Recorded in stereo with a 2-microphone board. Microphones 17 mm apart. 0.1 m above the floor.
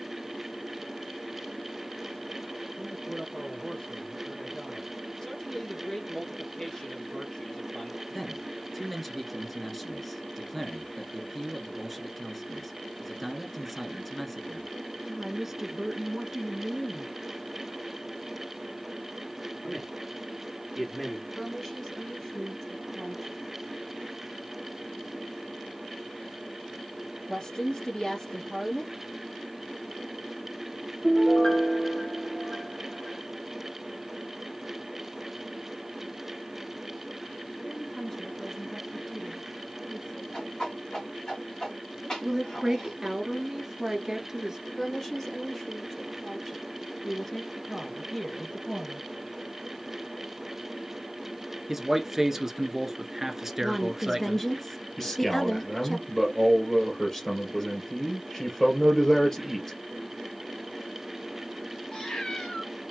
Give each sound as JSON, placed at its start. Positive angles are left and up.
{"t": 2.8, "sound": "a man speaking", "side_deg": 45, "distance_m": 2.0}
{"t": 5.2, "sound": "a man speaking", "side_deg": 35, "distance_m": 2.0}
{"t": 8.1, "sound": "a man speaking", "side_deg": 5, "distance_m": 1.3}
{"t": 15.1, "sound": "a woman speaking", "side_deg": -20, "distance_m": 1.1}
{"t": 19.6, "sound": "a man speaking", "side_deg": 20, "distance_m": 1.8}
{"t": 21.3, "sound": "a woman speaking", "side_deg": 25, "distance_m": 3.5}
{"t": 27.3, "sound": "a woman speaking", "side_deg": 40, "distance_m": 2.5}
{"t": 31.0, "sound": "a piano", "side_deg": 60, "distance_m": 3.5}
{"t": 37.6, "sound": "a woman speaking", "side_deg": 15, "distance_m": 1.3}
{"t": 40.3, "sound": "a whoosh", "side_deg": 40, "distance_m": 3.0}
{"t": 42.2, "sound": "a woman speaking", "side_deg": -30, "distance_m": 1.4}
{"t": 44.8, "sound": "a woman speaking", "side_deg": 25, "distance_m": 2.5}
{"t": 47.0, "sound": "a woman speaking", "side_deg": 20, "distance_m": 1.3}
{"t": 51.7, "sound": "a man speaking", "side_deg": -20, "distance_m": 1.2}
{"t": 53.6, "sound": "a woman speaking", "side_deg": 15, "distance_m": 1.1}
{"t": 55.0, "sound": "a man speaking", "side_deg": 15, "distance_m": 2.5}
{"t": 61.9, "sound": "a cat meowing", "side_deg": 55, "distance_m": 3.0}